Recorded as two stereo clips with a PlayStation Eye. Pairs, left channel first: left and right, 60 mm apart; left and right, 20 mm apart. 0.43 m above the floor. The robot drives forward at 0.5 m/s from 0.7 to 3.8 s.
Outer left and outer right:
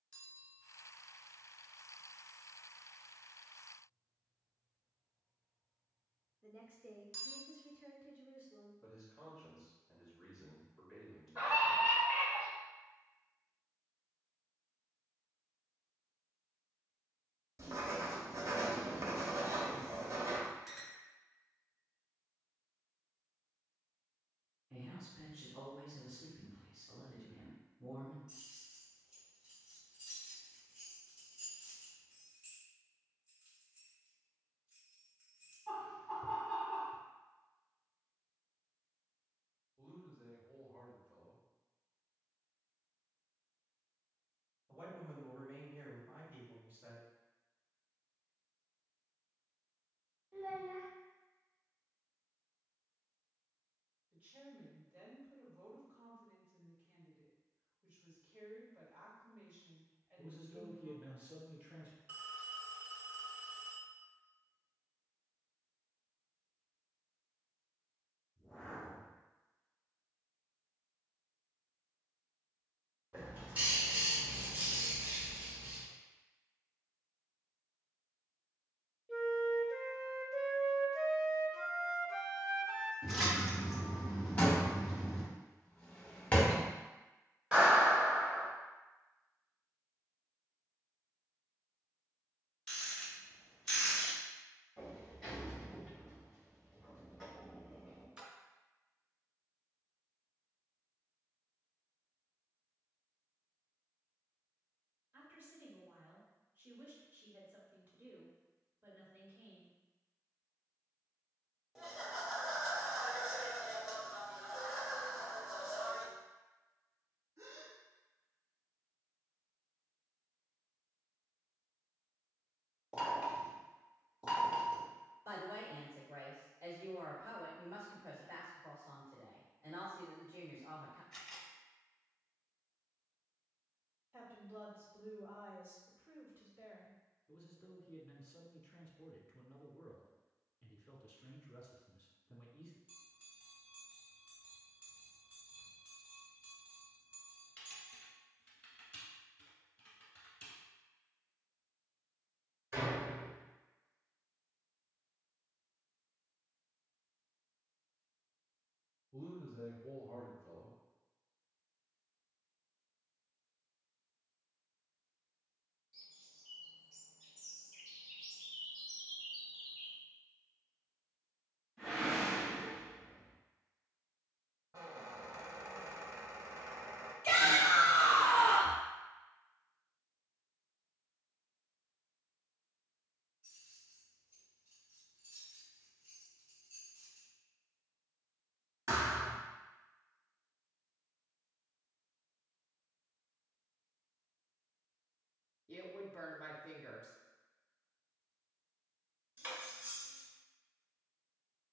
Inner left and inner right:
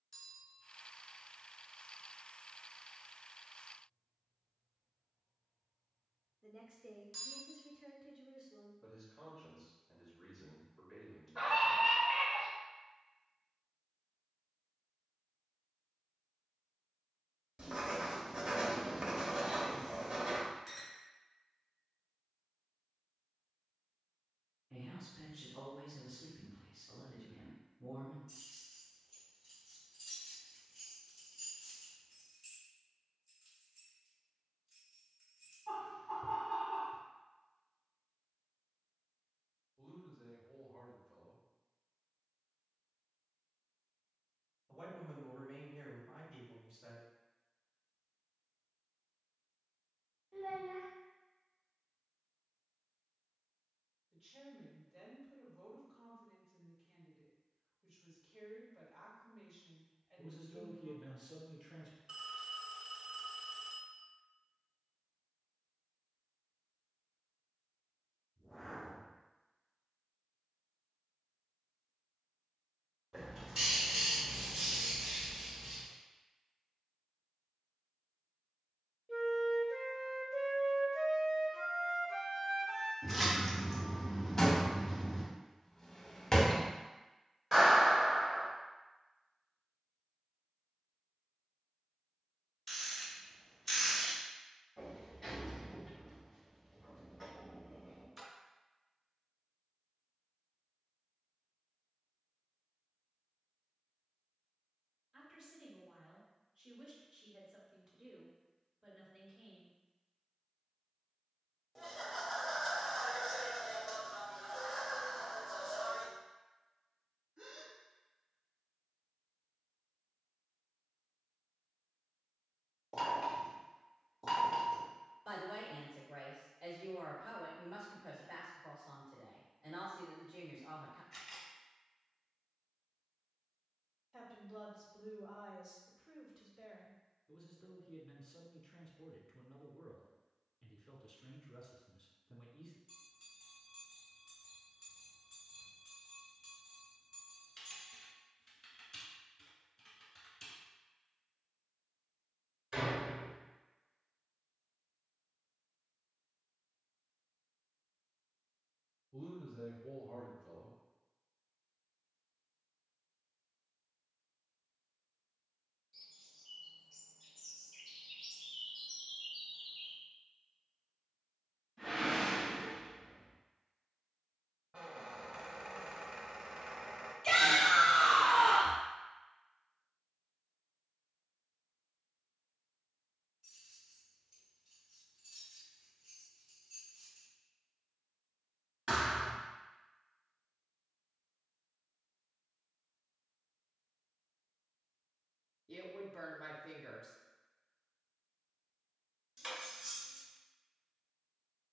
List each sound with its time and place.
0.1 s a bell: 15° left (ahead or behind), 1.0 m; by 7.4 s 10° left (ahead or behind), 1.4 m
6.4 s a woman speaking: 35° right (ahead or behind), 0.9 m
8.8 s a man speaking: 5° right (ahead or behind), 1.8 m
11.3 s a scream: 25° right (ahead or behind), 1.6 m
17.6 s writing: 60° right (ahead or behind), 0.7 m
20.7 s a clink: 5° right (ahead or behind), 0.6 m
24.7 s a man speaking: 15° right (ahead or behind), 1.4 m
28.3 s keys jangling: 15° right (ahead or behind), 1.7 m
32.1 s keys jangling: 20° right (ahead or behind), 1.4 m
35.7 s laughter: 5° left (ahead or behind), 0.9 m
39.8 s a man speaking: 20° right (ahead or behind), 1.7 m
44.7 s a man speaking: 25° right (ahead or behind), 1.7 m
50.3 s a child speaking: 30° right (ahead or behind), 0.9 m
54.1 s a woman speaking: 25° right (ahead or behind), 1.7 m
60.2 s a man speaking: 25° right (ahead or behind), 1.3 m
62.1 s a phone ringing: 35° right (ahead or behind), 0.6 m
68.4 s a whoosh: 15° left (ahead or behind), 1.3 m
73.1 s a bird: 30° right (ahead or behind), 1.5 m
79.1 s a flute: 5° right (ahead or behind), 0.6 m
83.0 s a splash: centre (ahead or behind), 1.1 m
84.4 s a door slam: 20° left (ahead or behind), 0.7 m
87.5 s a clap: 15° right (ahead or behind), 2.0 m
92.7 s a rattle: 10° left (ahead or behind), 1.4 m
94.8 s a sliding door: 5° left (ahead or behind), 1.9 m
98.2 s a splash: 15° right (ahead or behind), 0.6 m
105.1 s a woman speaking: 30° right (ahead or behind), 1.5 m
111.8 s laughter: 5° right (ahead or behind), 1.2 m
117.4 s a gasp: 60° right (ahead or behind), 0.7 m
122.9 s knocking: 20° right (ahead or behind), 1.0 m
125.2 s a woman speaking: 45° right (ahead or behind), 1.7 m
131.1 s a camera shutter: 10° left (ahead or behind), 0.7 m
134.1 s a woman speaking: 35° right (ahead or behind), 1.3 m
137.3 s a man speaking: 25° left (ahead or behind), 0.7 m
142.9 s a bell: 25° right (ahead or behind), 1.2 m
147.6 s typing on a keyboard: 20° left (ahead or behind), 1.2 m
152.7 s a door slam: 45° right (ahead or behind), 1.4 m
159.1 s a man speaking: 55° right (ahead or behind), 1.7 m
165.9 s a bird: 10° left (ahead or behind), 1.9 m
171.8 s a whoosh: centre (ahead or behind), 1.9 m
174.7 s a squeak: 70° right (ahead or behind), 0.6 m
177.2 s a shout: 20° left (ahead or behind), 0.7 m
183.4 s keys jangling: 30° right (ahead or behind), 1.8 m
188.9 s a thud: 55° right (ahead or behind), 1.7 m
195.7 s a woman speaking: 20° left (ahead or behind), 0.7 m
199.4 s cutlery clinking: 35° right (ahead or behind), 1.1 m